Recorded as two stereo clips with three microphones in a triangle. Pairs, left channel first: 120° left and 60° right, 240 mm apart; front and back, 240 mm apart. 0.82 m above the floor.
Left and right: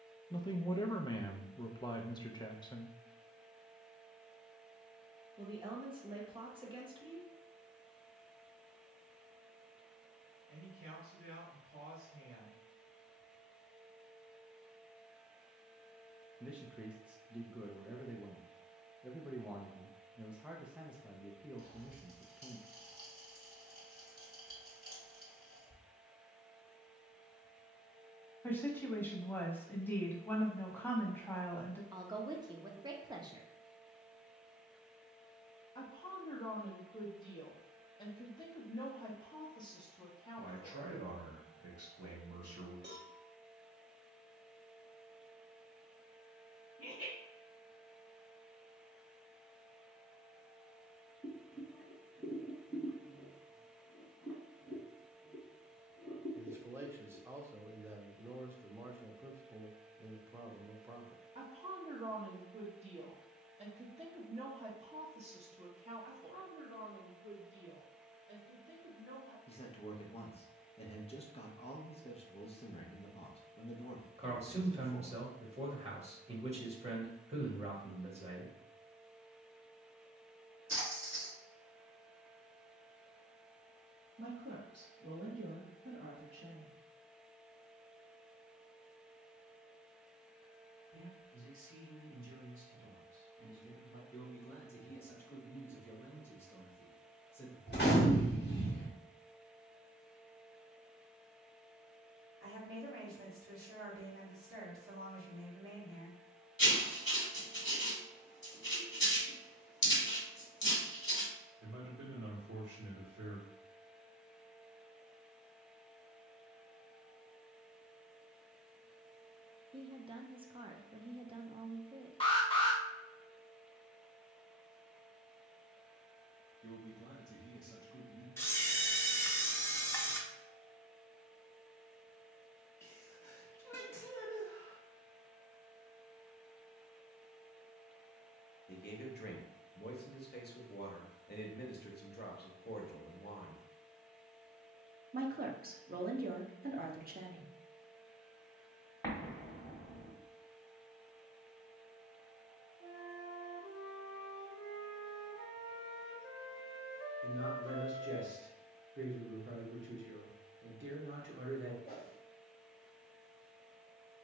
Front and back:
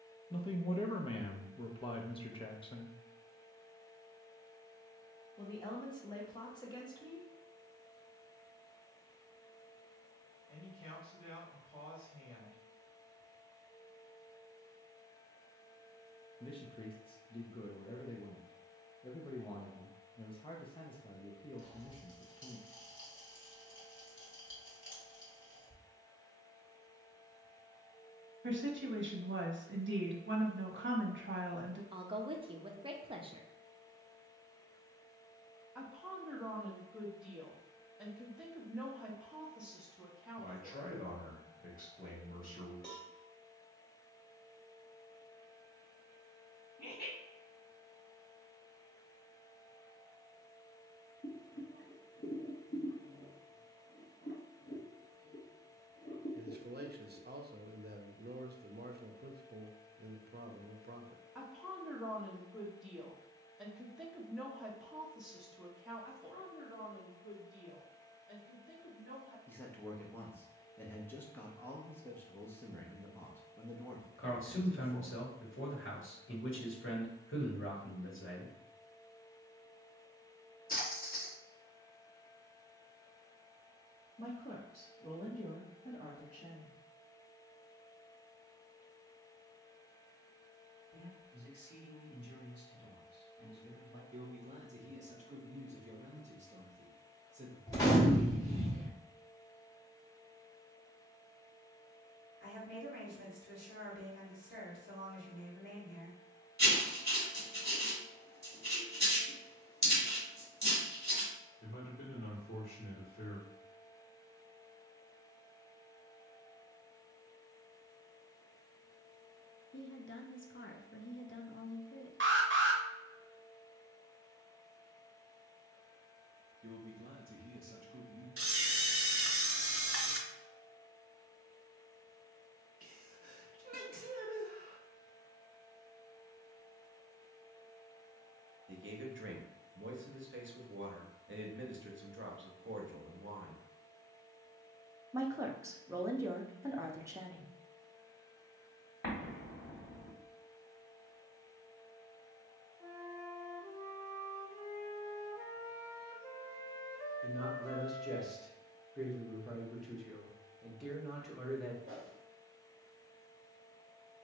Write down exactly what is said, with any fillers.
"Nothing whatever, ma'am," replied Mister Jackson. "Will the elements lay plots against me?" And he counts it out in Pa's hand. Mission priests did good wherever they went. Everybody wanted them, and it was hard to satisfy the appeals for missions which came. Her situation was, indeed, one of no common trial and... I'll go with you with great pleasure. I pondered on it a good deal, and can think of no hypothesis to account Why, for it. Why, try it on her, exclaimed Mercer. It is fallacious also in that it ignores the marginal principle in the problem of profit. I pondered on it a good deal, and could think of no hypothesis to account for it. I pondered on it a good deal, and could think of no hypothesis. He set to work at once, and had just got all of his vegetables simmering in the pot when the door knocked. Carl soon found himself before the house in which his friend Höhenrachen resided. My clerks, Roland York and Arthur Chen. Is exceedingly injurious to dogs, and is very bad. You'll be glad to hear such good news of your relatives, Dorothy, said the... I have made arrangements to assure our being undisturbed so long as you may remain here. It might have been an unfortunate affair. He had done his part, for he had done all he could. You'll be glad to hear such good news. He gave him drink, moistened his face with water, and administered some drops of cordial and wine. My clerks, Roland York and Arthur Chen. Do not let us jest, gravely replied Bertuccio, and dare not to utter that...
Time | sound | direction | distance
0.3 | a man speaking | 55° left | 0.5 m
5.4 | a woman speaking | 35° right | 0.8 m
10.5 | a man speaking | 65° right | 1.8 m
16.4 | a man speaking | 20° left | 0.5 m
21.6 | a pop | 35° right | 1.8 m
28.4 | a woman speaking | 160° right | 0.9 m
31.9 | a woman speaking | 120° right | 0.6 m
35.8 | a woman speaking | 100° left | 0.9 m
40.4 | a man speaking | 55° right | 1.6 m
42.8 | a cowbell | 85° right | 1.4 m
46.8 | laughter | 45° right | 1.8 m
51.2 | boiling | 30° left | 1.3 m
56.4 | a man speaking | 140° right | 0.6 m
61.4 | a woman speaking | 95° right | 0.7 m
66.0 | a woman speaking | 25° right | 1.8 m
69.5 | a man speaking | 75° left | 0.7 m
74.2 | a man speaking | straight ahead | 1.3 m
80.7 | a splash | 45° right | 1.6 m
84.2 | a woman speaking | 40° right | 1.2 m
90.9 | a man speaking | 40° right | 1.9 m
94.1 | a man speaking | 170° right | 1.0 m
97.7 | a gunshot | 75° left | 1.0 m
102.4 | a woman speaking | 30° right | 1.8 m
106.6 | writing | 140° left | 1.2 m
111.6 | a man speaking | 45° right | 1.6 m
119.7 | a woman speaking | 5° left | 0.6 m
122.2 | an alarm | straight behind | 0.7 m
126.6 | a man speaking | straight behind | 0.9 m
128.4 | a camera shutter | 160° right | 0.6 m
132.8 | a sneeze | 170° right | 0.6 m
138.7 | a man speaking | 155° left | 0.8 m
145.1 | a woman speaking | 105° right | 0.7 m
149.0 | an explosion | 40° left | 1.3 m
152.8 | a flute | 80° right | 1.2 m
157.2 | a man speaking | 90° right | 1.1 m
161.9 | a whoosh | 165° left | 0.7 m